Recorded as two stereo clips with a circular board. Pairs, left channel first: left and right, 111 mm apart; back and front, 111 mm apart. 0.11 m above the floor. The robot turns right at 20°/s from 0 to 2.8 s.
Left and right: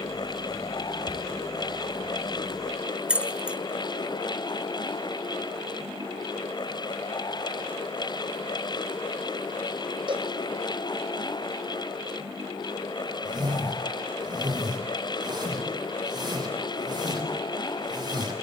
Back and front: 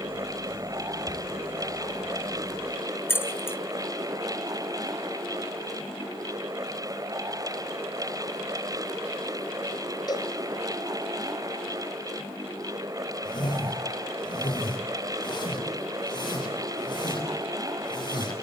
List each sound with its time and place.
1.1 s a toilet flushing: 95° left, 4.5 m; by 1.2 s 100° left, 4.5 m
3.1 s keys jangling: 155° right, 0.8 m
10.1 s a cowbell: 130° right, 2.5 m
13.2 s a whoosh: 135° right, 5.5 m